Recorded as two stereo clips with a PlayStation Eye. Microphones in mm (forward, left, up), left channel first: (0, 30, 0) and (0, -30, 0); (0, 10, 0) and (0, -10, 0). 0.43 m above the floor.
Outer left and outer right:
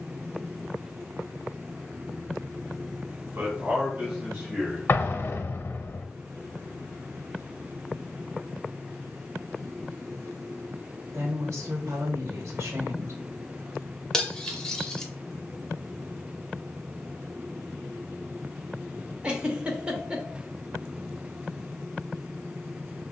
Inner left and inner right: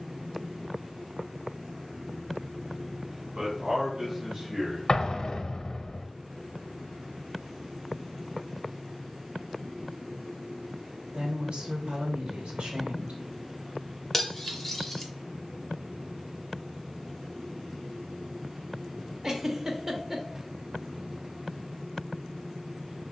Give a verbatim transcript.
But our business here then was Sir Palamedes ashamed.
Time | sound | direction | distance
3.4 | a man speaking | 25° right (ahead or behind) | 2 m
4.9 | an explosion | 40° left (ahead or behind) | 0.6 m
11.1 | a woman speaking | 50° right (ahead or behind) | 1.2 m
14.1 | cutlery clinking | 15° left (ahead or behind) | 0.8 m
19.2 | a giggle | 20° right (ahead or behind) | 0.8 m